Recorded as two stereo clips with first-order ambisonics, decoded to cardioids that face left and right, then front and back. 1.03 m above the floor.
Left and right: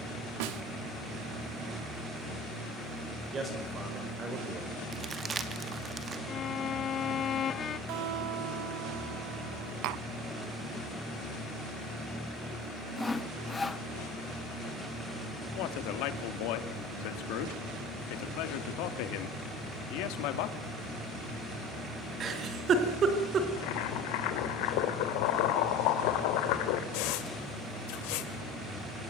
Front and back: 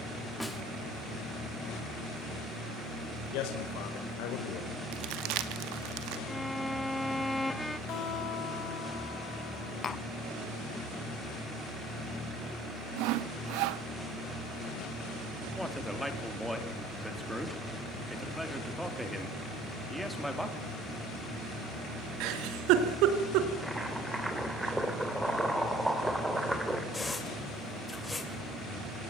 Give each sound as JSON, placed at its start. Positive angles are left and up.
{"t": 0.4, "sound": "a snare drum", "azimuth_deg": -90, "distance_m": 2.0}
{"t": 3.3, "sound": "a man speaking", "azimuth_deg": -20, "distance_m": 5.5}
{"t": 4.9, "sound": "crumpling", "azimuth_deg": -160, "distance_m": 2.0}
{"t": 6.3, "sound": "a violin", "azimuth_deg": 85, "distance_m": 0.6}
{"t": 7.9, "sound": "a guitar", "azimuth_deg": -55, "distance_m": 6.0}
{"t": 9.8, "sound": "tapping", "azimuth_deg": -65, "distance_m": 0.7}
{"t": 13.0, "sound": "sawing", "azimuth_deg": 170, "distance_m": 0.5}
{"t": 15.6, "sound": "a man speaking", "azimuth_deg": 90, "distance_m": 3.0}
{"t": 22.2, "sound": "a giggle", "azimuth_deg": -150, "distance_m": 3.5}
{"t": 23.6, "sound": "boiling", "azimuth_deg": 95, "distance_m": 3.0}
{"t": 26.9, "sound": "a squeak", "azimuth_deg": 80, "distance_m": 2.5}